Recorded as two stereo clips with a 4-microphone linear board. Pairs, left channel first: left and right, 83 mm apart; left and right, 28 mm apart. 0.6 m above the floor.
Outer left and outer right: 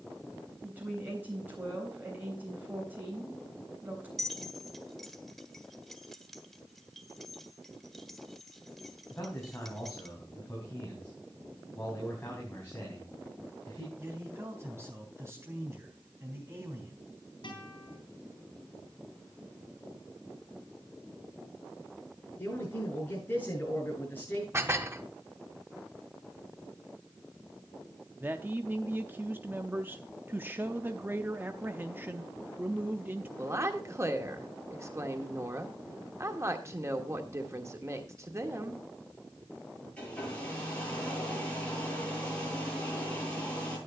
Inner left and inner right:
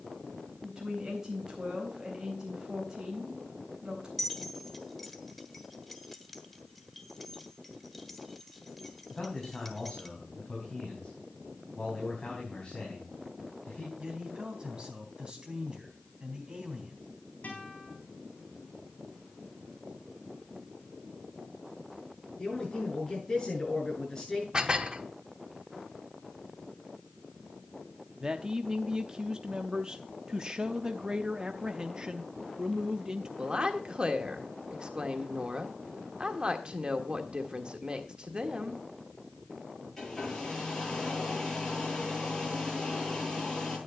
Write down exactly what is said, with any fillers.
between eighteen twelve and eighteen fourteen, Doctor About this time also, the Phocians, while they were founding Marseille, if he, yet he felt himself the stranger and the alien. The only thing that will get this into orbit with the state... That evening, the accused members, to show the greater apprehension, were moved into... Well, I declare, exclaimed Nora. I'd like to know what difference it makes to them.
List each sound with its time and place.
0.6 s a woman speaking: 20° right (ahead or behind), 4 m
4.2 s keys jangling: centre (ahead or behind), 1.2 m
9.1 s a man speaking: 25° left (ahead or behind), 4.5 m
14.0 s a man speaking: 30° right (ahead or behind), 3.5 m
17.4 s a guitar: 75° left (ahead or behind), 4 m
22.4 s a man speaking: 25° left (ahead or behind), 7 m
24.5 s dishes clattering: 30° right (ahead or behind), 1.0 m
28.2 s a man speaking: 25° right (ahead or behind), 0.6 m
33.4 s a woman speaking: 35° right (ahead or behind), 1.5 m
40.0 s a hair dryer: 15° left (ahead or behind), 9.5 m